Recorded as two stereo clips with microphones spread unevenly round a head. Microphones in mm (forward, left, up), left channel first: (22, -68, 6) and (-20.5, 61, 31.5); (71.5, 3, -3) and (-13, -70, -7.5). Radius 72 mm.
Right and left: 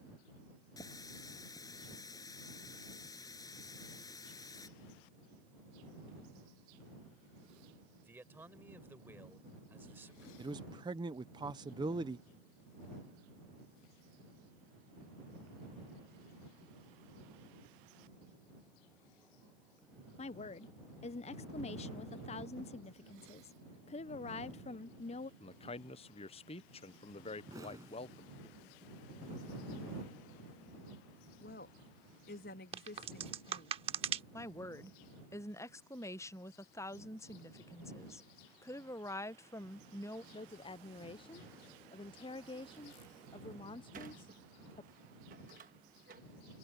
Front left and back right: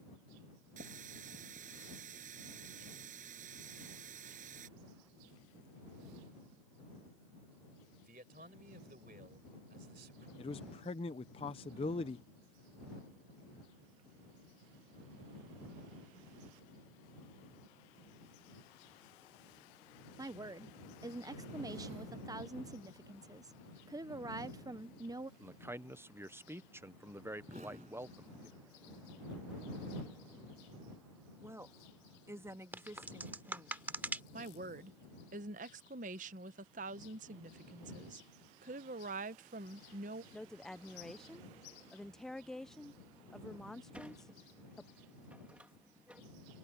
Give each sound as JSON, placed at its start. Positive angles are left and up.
{"t": 0.8, "sound": "a running tap", "azimuth_deg": -140}
{"t": 8.0, "sound": "a man speaking", "azimuth_deg": 180}
{"t": 10.4, "sound": "a man speaking", "azimuth_deg": 50}
{"t": 20.2, "sound": "a woman speaking", "azimuth_deg": -90}
{"t": 25.4, "sound": "a man speaking", "azimuth_deg": -80}
{"t": 27.5, "sound": "an explosion", "azimuth_deg": 175}
{"t": 31.4, "sound": "a woman speaking", "azimuth_deg": -75}
{"t": 32.7, "sound": "a crack", "azimuth_deg": 145}
{"t": 34.3, "sound": "a woman speaking", "azimuth_deg": -140}
{"t": 40.3, "sound": "a woman speaking", "azimuth_deg": -45}
{"t": 43.9, "sound": "a sliding door", "azimuth_deg": 140}